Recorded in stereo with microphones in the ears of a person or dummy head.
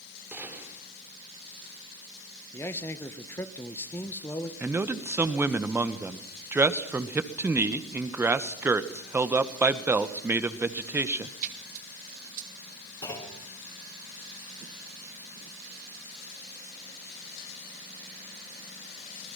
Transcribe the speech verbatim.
The ice anchors were tripped and we steamed slowly. I noted some women among them, dressed from hip to knee in grass skirts held up by belts made of vegetation.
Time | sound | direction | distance
0.3 | a gunshot | 10° right (ahead or behind) | 4 m
2.5 | a man speaking | 10° left (ahead or behind) | 2.0 m
4.6 | a man speaking | 10° right (ahead or behind) | 1.4 m
11.4 | a splash | 45° right (ahead or behind) | 2.5 m
13.0 | a clunk | 20° left (ahead or behind) | 3.5 m